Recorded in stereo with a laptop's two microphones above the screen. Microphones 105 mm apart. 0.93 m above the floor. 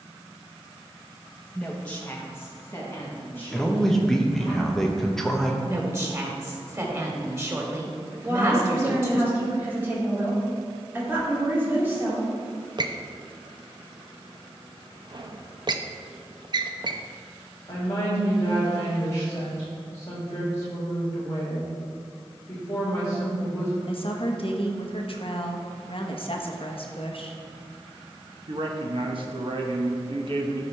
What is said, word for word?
It always beat me how they contrive. Why? returned the housekeeper, hesitating a little. I thought the words moved so. I mind me that anguish sent, some drifts were moved away. Before my simple bosom. I saw her digging with her trowel round a sassafras bush. You recognized the writing and gave me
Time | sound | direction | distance
1.6 | a woman speaking | 5° left (ahead or behind) | 1.1 m
3.5 | a man speaking | 5° left (ahead or behind) | 0.8 m
5.7 | a woman speaking | 30° right (ahead or behind) | 2.5 m
8.2 | a woman speaking | 20° right (ahead or behind) | 2.5 m
12.8 | a squeak | 45° right (ahead or behind) | 0.7 m
17.7 | a woman speaking | 30° left (ahead or behind) | 4 m
23.9 | a woman speaking | 60° left (ahead or behind) | 1.1 m
28.5 | a man speaking | 55° right (ahead or behind) | 1.4 m